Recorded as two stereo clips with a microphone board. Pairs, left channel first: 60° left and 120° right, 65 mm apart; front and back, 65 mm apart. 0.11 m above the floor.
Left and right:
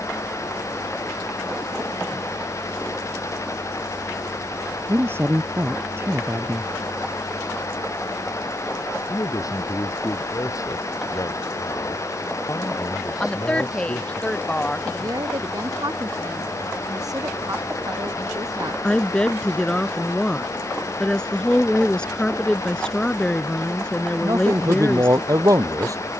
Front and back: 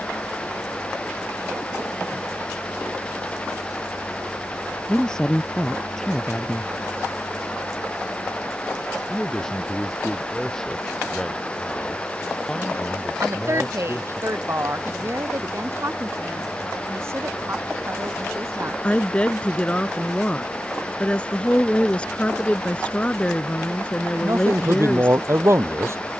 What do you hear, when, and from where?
4.9 s a man speaking: 80° right
9.1 s a man speaking: 80° left
13.2 s a woman speaking: 130° left
15.0 s a woman speaking: 135° right
18.8 s a woman speaking: 15° left
24.2 s a man speaking: 140° right